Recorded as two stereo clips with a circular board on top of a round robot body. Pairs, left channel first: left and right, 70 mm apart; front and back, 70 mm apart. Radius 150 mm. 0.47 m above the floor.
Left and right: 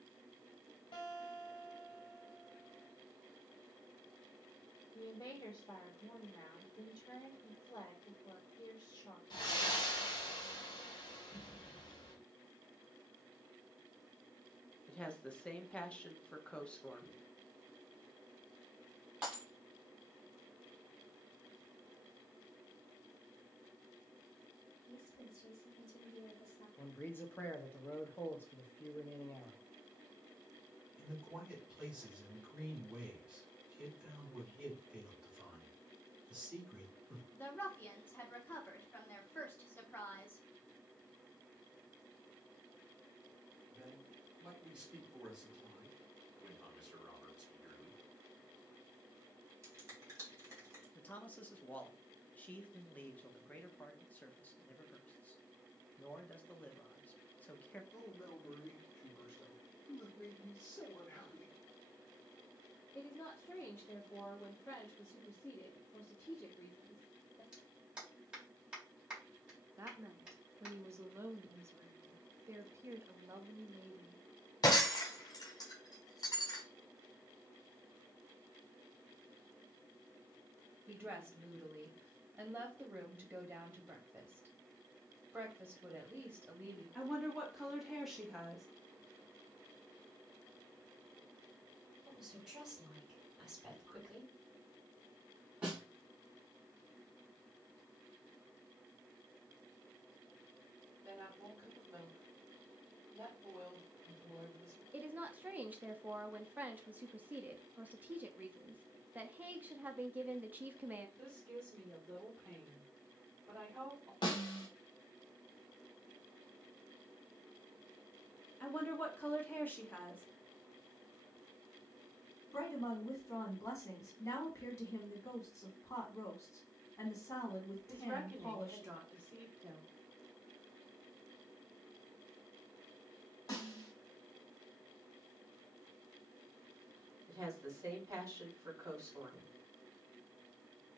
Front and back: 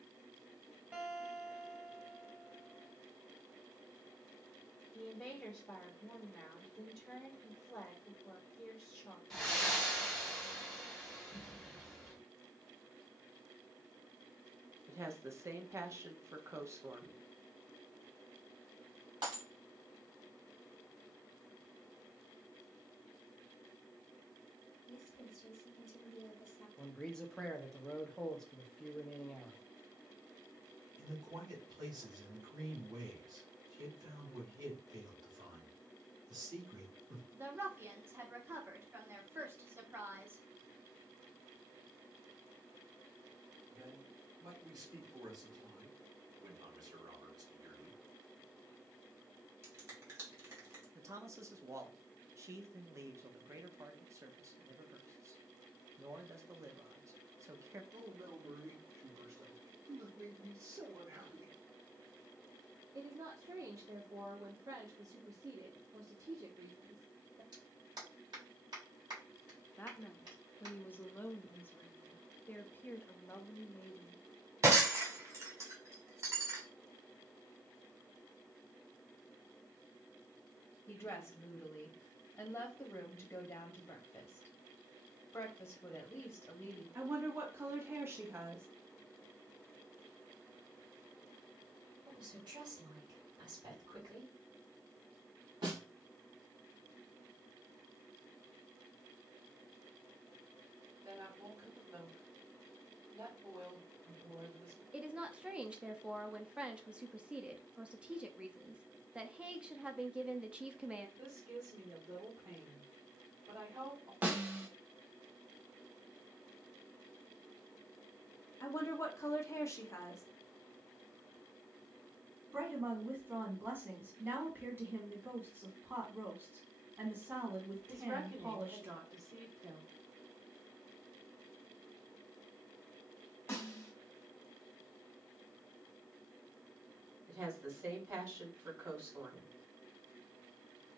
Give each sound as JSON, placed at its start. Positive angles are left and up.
{"t": 0.9, "sound": "a guitar", "azimuth_deg": 105, "distance_m": 0.8}
{"t": 4.9, "sound": "a woman speaking", "azimuth_deg": 70, "distance_m": 1.7}
{"t": 9.3, "sound": "breathing", "azimuth_deg": 80, "distance_m": 1.3}
{"t": 14.9, "sound": "a woman speaking", "azimuth_deg": 160, "distance_m": 1.0}
{"t": 19.2, "sound": "breaking glass", "azimuth_deg": -165, "distance_m": 2.5}
{"t": 24.9, "sound": "a woman speaking", "azimuth_deg": 60, "distance_m": 2.0}
{"t": 26.8, "sound": "a man speaking", "azimuth_deg": 70, "distance_m": 1.3}
{"t": 31.0, "sound": "a man speaking", "azimuth_deg": -165, "distance_m": 2.0}
{"t": 37.3, "sound": "a woman speaking", "azimuth_deg": 140, "distance_m": 1.5}
{"t": 43.7, "sound": "a man speaking", "azimuth_deg": -165, "distance_m": 2.5}
{"t": 49.6, "sound": "a finger snap", "azimuth_deg": -135, "distance_m": 2.5}
{"t": 51.0, "sound": "a man speaking", "azimuth_deg": 155, "distance_m": 1.0}
{"t": 57.9, "sound": "a man speaking", "azimuth_deg": 155, "distance_m": 1.4}
{"t": 62.9, "sound": "a woman speaking", "azimuth_deg": 155, "distance_m": 1.3}
{"t": 67.5, "sound": "a clap", "azimuth_deg": -165, "distance_m": 3.0}
{"t": 69.8, "sound": "a woman speaking", "azimuth_deg": -50, "distance_m": 0.9}
{"t": 74.6, "sound": "breaking glass", "azimuth_deg": 125, "distance_m": 1.2}
{"t": 80.9, "sound": "a woman speaking", "azimuth_deg": -30, "distance_m": 1.3}
{"t": 87.0, "sound": "a woman speaking", "azimuth_deg": -175, "distance_m": 1.1}
{"t": 92.0, "sound": "a woman speaking", "azimuth_deg": -170, "distance_m": 3.0}
{"t": 95.6, "sound": "a snare drum", "azimuth_deg": -165, "distance_m": 2.5}
{"t": 101.0, "sound": "a woman speaking", "azimuth_deg": -130, "distance_m": 2.0}
{"t": 104.9, "sound": "a woman speaking", "azimuth_deg": -125, "distance_m": 0.9}
{"t": 111.2, "sound": "a woman speaking", "azimuth_deg": -145, "distance_m": 2.0}
{"t": 114.2, "sound": "a snare drum", "azimuth_deg": 110, "distance_m": 0.6}
{"t": 118.6, "sound": "a woman speaking", "azimuth_deg": 35, "distance_m": 1.3}
{"t": 122.5, "sound": "a woman speaking", "azimuth_deg": 125, "distance_m": 1.8}
{"t": 127.9, "sound": "a woman speaking", "azimuth_deg": -150, "distance_m": 1.8}
{"t": 133.5, "sound": "a snare drum", "azimuth_deg": 55, "distance_m": 1.8}
{"t": 137.3, "sound": "a woman speaking", "azimuth_deg": -135, "distance_m": 2.5}